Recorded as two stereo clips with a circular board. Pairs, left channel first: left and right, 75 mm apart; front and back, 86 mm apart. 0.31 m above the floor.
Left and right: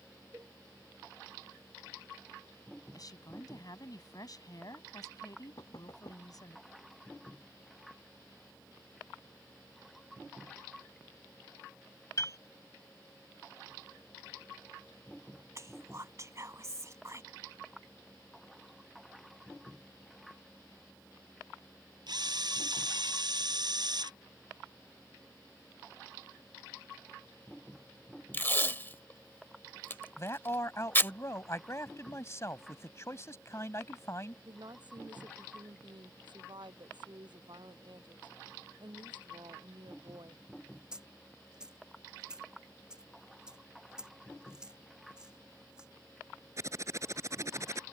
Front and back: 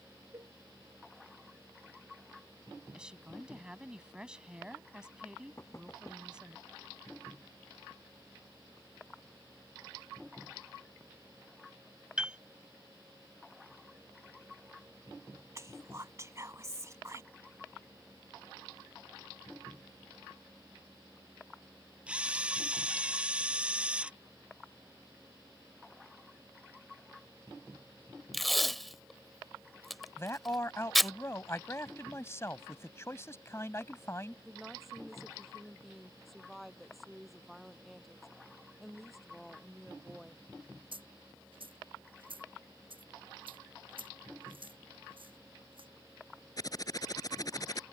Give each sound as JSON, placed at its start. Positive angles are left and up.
{"t": 0.3, "sound": "a cowbell", "azimuth_deg": -140}
{"t": 2.9, "sound": "a woman speaking", "azimuth_deg": 100}
{"t": 5.6, "sound": "knocking", "azimuth_deg": 60}
{"t": 12.2, "sound": "a piano", "azimuth_deg": 105}
{"t": 15.6, "sound": "whispering", "azimuth_deg": -130}
{"t": 22.1, "sound": "a camera shutter", "azimuth_deg": -105}
{"t": 28.3, "sound": "tape being pulled", "azimuth_deg": 90}
{"t": 30.2, "sound": "a man speaking", "azimuth_deg": 50}
{"t": 34.5, "sound": "a woman speaking", "azimuth_deg": -90}
{"t": 40.9, "sound": "a dropped coin", "azimuth_deg": -170}
{"t": 46.6, "sound": "typing on a keyboard", "azimuth_deg": -45}